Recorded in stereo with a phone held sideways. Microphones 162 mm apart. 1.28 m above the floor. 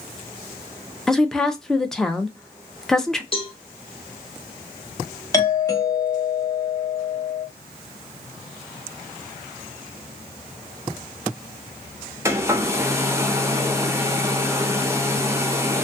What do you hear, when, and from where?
1.1 s a woman speaking: 5° left (ahead or behind), 0.5 m
3.3 s a cowbell: 35° left (ahead or behind), 0.7 m
5.3 s a doorbell: 20° left (ahead or behind), 1.1 m
12.2 s a hair dryer: 15° right (ahead or behind), 0.6 m